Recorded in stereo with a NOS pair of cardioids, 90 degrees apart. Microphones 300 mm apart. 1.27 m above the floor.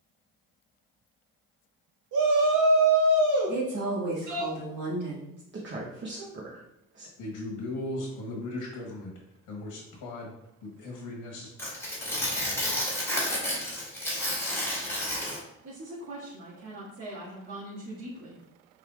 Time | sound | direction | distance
2.1 | a shout | 65° right | 1.8 m
3.5 | a woman speaking | 70° right | 2.0 m
5.5 | a woman speaking | 35° right | 1.0 m
7.2 | a man speaking | 70° left | 1.2 m
11.6 | tearing paper | 5° left | 1.8 m
15.6 | a woman speaking | 45° right | 1.9 m